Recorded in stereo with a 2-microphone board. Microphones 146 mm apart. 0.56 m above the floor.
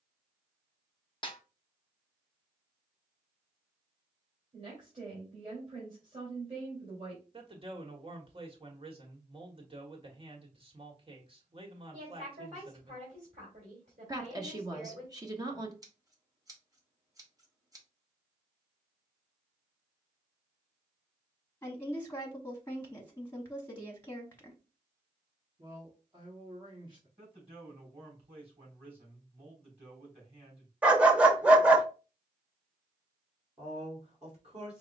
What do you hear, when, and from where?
1.2 s a snare drum: 30° left (ahead or behind), 0.8 m
4.5 s a woman speaking: 40° right (ahead or behind), 2 m
7.3 s a man speaking: 40° right (ahead or behind), 1.2 m
11.9 s a woman speaking: 55° right (ahead or behind), 2.5 m
14.1 s a woman speaking: 25° right (ahead or behind), 0.8 m
15.8 s scissors: 25° right (ahead or behind), 1.3 m
21.6 s a woman speaking: 15° left (ahead or behind), 1.0 m
25.6 s a man speaking: 35° right (ahead or behind), 1.3 m
27.2 s a man speaking: 40° right (ahead or behind), 3 m
30.8 s a dog barking: 10° right (ahead or behind), 0.7 m
33.6 s a man speaking: 45° right (ahead or behind), 1.8 m